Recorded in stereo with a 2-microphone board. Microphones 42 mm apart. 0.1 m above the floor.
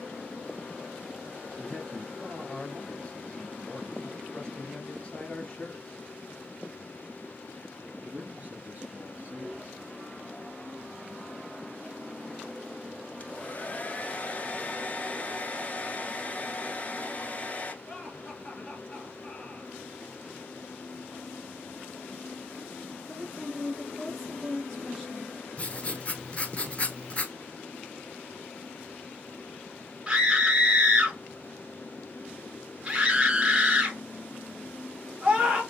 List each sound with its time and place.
1.6 s a man speaking: 25° left (ahead or behind), 1.5 m
8.0 s a man speaking: 35° right (ahead or behind), 1.5 m
13.2 s a hair dryer: 35° left (ahead or behind), 0.8 m
17.8 s laughter: 15° left (ahead or behind), 2.5 m
23.1 s a woman speaking: 20° left (ahead or behind), 1.8 m
25.6 s writing: 30° left (ahead or behind), 0.7 m
30.1 s a scream: 15° right (ahead or behind), 1.5 m